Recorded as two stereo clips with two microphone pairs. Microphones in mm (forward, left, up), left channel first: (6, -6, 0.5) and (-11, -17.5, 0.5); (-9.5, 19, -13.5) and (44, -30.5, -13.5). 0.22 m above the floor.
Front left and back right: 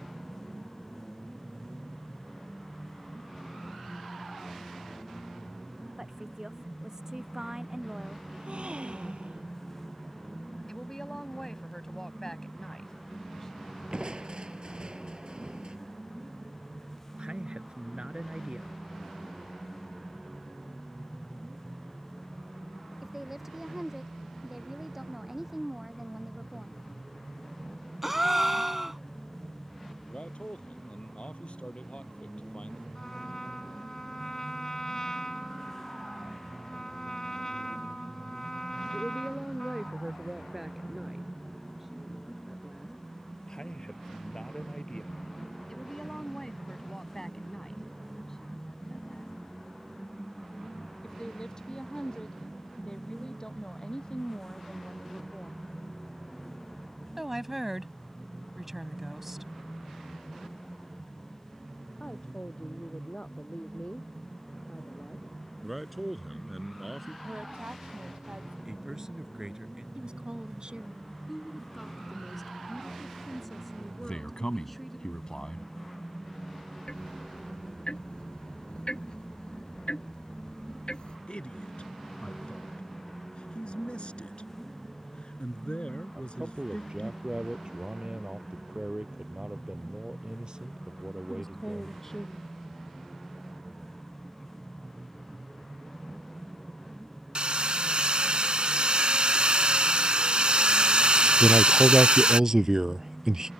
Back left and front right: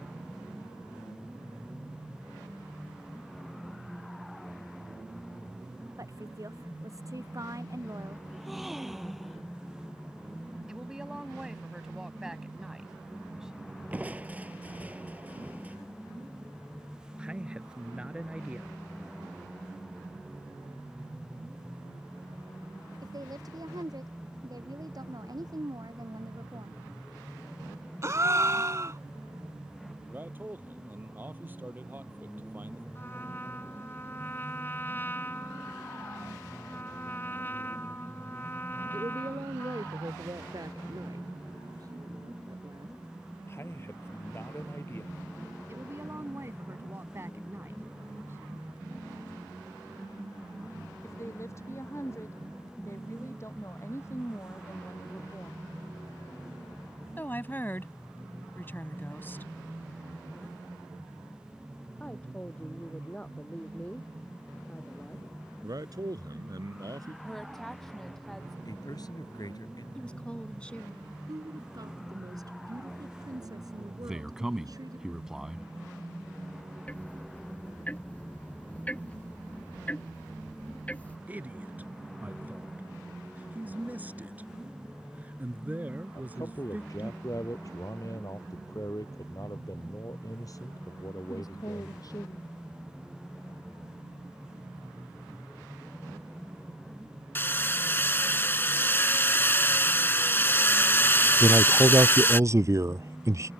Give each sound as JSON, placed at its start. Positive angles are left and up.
{"t": 6.0, "sound": "a woman speaking", "azimuth_deg": -85}
{"t": 8.3, "sound": "a gasp", "azimuth_deg": -130}
{"t": 10.7, "sound": "a woman speaking", "azimuth_deg": 25}
{"t": 13.9, "sound": "crushing", "azimuth_deg": -110}
{"t": 17.2, "sound": "a man speaking", "azimuth_deg": -120}
{"t": 23.0, "sound": "a woman speaking", "azimuth_deg": -70}
{"t": 28.0, "sound": "a gasp", "azimuth_deg": -75}
{"t": 30.1, "sound": "a man speaking", "azimuth_deg": 20}
{"t": 33.0, "sound": "a trumpet", "azimuth_deg": 85}
{"t": 38.9, "sound": "a woman speaking", "azimuth_deg": -70}
{"t": 43.5, "sound": "a man speaking", "azimuth_deg": 85}
{"t": 45.7, "sound": "a woman speaking", "azimuth_deg": -20}
{"t": 51.0, "sound": "a woman speaking", "azimuth_deg": 85}
{"t": 57.2, "sound": "a woman speaking", "azimuth_deg": 150}
{"t": 62.0, "sound": "a woman speaking", "azimuth_deg": 65}
{"t": 65.6, "sound": "a man speaking", "azimuth_deg": -60}
{"t": 67.2, "sound": "a woman speaking", "azimuth_deg": -140}
{"t": 68.7, "sound": "a man speaking", "azimuth_deg": 150}
{"t": 70.0, "sound": "a woman speaking", "azimuth_deg": -150}
{"t": 71.3, "sound": "a woman speaking", "azimuth_deg": -50}
{"t": 74.0, "sound": "a man speaking", "azimuth_deg": 35}
{"t": 76.9, "sound": "ticking", "azimuth_deg": 65}
{"t": 81.3, "sound": "a man speaking", "azimuth_deg": 20}
{"t": 86.2, "sound": "a man speaking", "azimuth_deg": 170}
{"t": 91.3, "sound": "a woman speaking", "azimuth_deg": 105}
{"t": 97.3, "sound": "hammering", "azimuth_deg": -165}
{"t": 101.4, "sound": "a man speaking", "azimuth_deg": -90}